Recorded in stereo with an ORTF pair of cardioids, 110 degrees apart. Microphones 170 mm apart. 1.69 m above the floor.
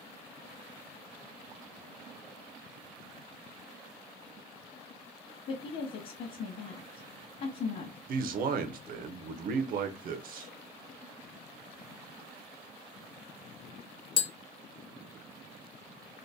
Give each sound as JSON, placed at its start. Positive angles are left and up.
{"t": 5.5, "sound": "a woman speaking", "azimuth_deg": 65, "distance_m": 1.4}
{"t": 8.1, "sound": "a man speaking", "azimuth_deg": -60, "distance_m": 0.8}
{"t": 14.2, "sound": "tapping", "azimuth_deg": 35, "distance_m": 0.6}